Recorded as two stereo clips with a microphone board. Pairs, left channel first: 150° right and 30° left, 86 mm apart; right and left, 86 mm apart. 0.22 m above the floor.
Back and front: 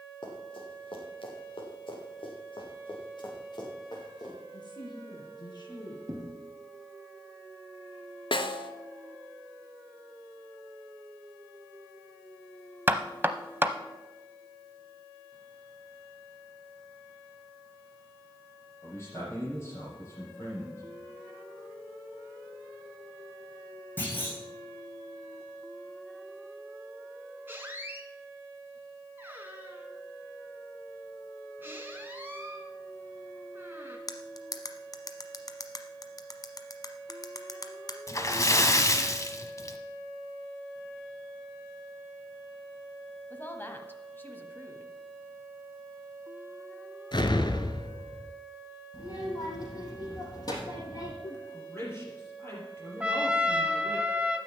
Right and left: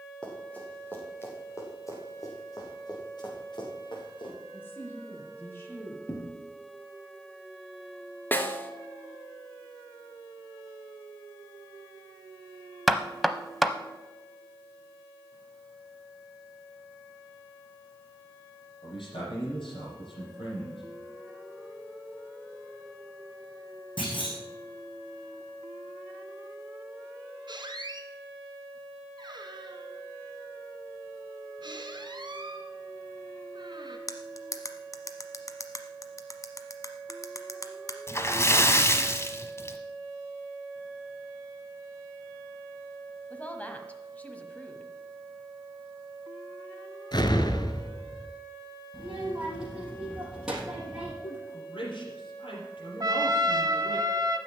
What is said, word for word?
Are we stopping in the south? Let's reframe it. With all that, she was a prude. Gracious, I don't know.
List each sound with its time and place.
0.2 s running footsteps: 165° right, 3.5 m; by 4.3 s 110° right, 4.5 m
4.5 s a woman speaking: 150° right, 3 m
6.1 s a thud: 20° right, 2.5 m
8.3 s a snare drum: 160° right, 0.9 m
12.9 s knocking: straight ahead, 0.7 m
18.8 s a man speaking: 90° right, 6.5 m
24.0 s a clunk: 80° right, 7 m
27.5 s a squeak: 95° left, 1.3 m
34.1 s cutlery clinking: 125° right, 1.0 m
38.1 s a splash: 125° right, 1.0 m
43.3 s a woman speaking: 135° right, 1.2 m
47.1 s an explosion: 120° right, 0.8 m
48.9 s a child speaking: 175° left, 3.5 m
51.2 s a woman speaking: 90° right, 5.5 m
53.0 s a trumpet: 105° left, 0.8 m